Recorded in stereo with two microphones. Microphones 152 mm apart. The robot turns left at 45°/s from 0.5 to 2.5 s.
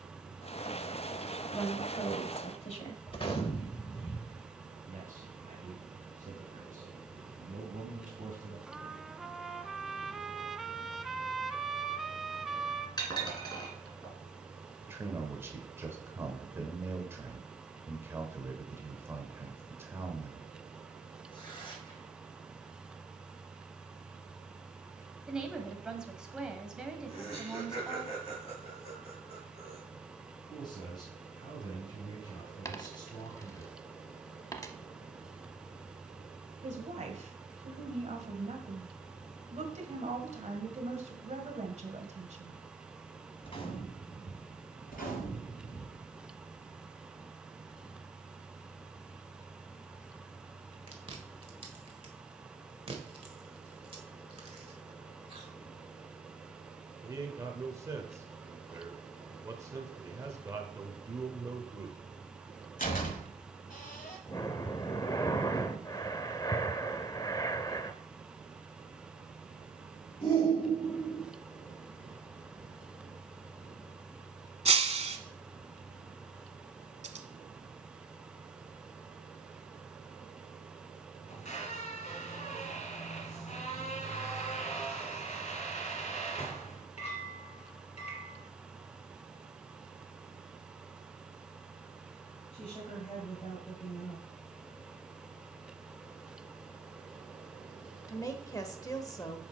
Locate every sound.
1.5 s a woman speaking: 155° left, 1.4 m; by 3.0 s 110° left, 1.4 m
3.1 s a gunshot: 35° left (ahead or behind), 0.8 m
4.9 s a man speaking: 60° right (ahead or behind), 2.5 m
8.7 s a trumpet: centre (ahead or behind), 0.5 m
13.0 s dishes clattering: 25° left (ahead or behind), 2.5 m
14.8 s a man speaking: 15° right (ahead or behind), 1.4 m
21.3 s tearing paper: 30° left (ahead or behind), 3 m
25.3 s a woman speaking: 5° right (ahead or behind), 1.5 m
27.1 s laughter: 35° left (ahead or behind), 2 m
30.5 s a man speaking: 25° left (ahead or behind), 3 m
32.6 s a dropped coin: 20° left (ahead or behind), 0.7 m
36.6 s a woman speaking: 50° right (ahead or behind), 1.8 m
43.4 s a gunshot: 35° left (ahead or behind), 1.2 m
44.9 s a gunshot: 70° left (ahead or behind), 3.5 m
50.9 s chewing: 40° right (ahead or behind), 1.6 m
57.0 s a man speaking: 20° right (ahead or behind), 1.0 m
62.8 s a door slam: 60° left (ahead or behind), 1.2 m
64.3 s breathing: 25° left (ahead or behind), 0.6 m
70.2 s a shout: 35° left (ahead or behind), 1.3 m
74.7 s breaking glass: 45° right (ahead or behind), 1.0 m
77.0 s scissors: 50° right (ahead or behind), 1.1 m
81.2 s a squeak: 55° left (ahead or behind), 1.8 m
87.0 s a clink: 45° left (ahead or behind), 3.5 m
92.5 s a woman speaking: 45° left (ahead or behind), 1.9 m
98.1 s a woman speaking: 25° left (ahead or behind), 0.9 m